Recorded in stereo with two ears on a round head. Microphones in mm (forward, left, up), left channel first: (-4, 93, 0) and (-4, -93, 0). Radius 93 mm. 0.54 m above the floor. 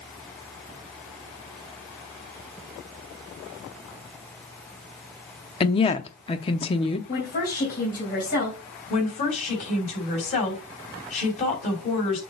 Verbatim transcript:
And yet, I continued, when first she came to herself, when first she came to herself, she thought the horrors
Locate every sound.
5.6 s a woman speaking: 25° left (ahead or behind), 0.6 m
7.1 s a woman speaking: 45° left (ahead or behind), 2.5 m
8.9 s a woman speaking: 35° left (ahead or behind), 3 m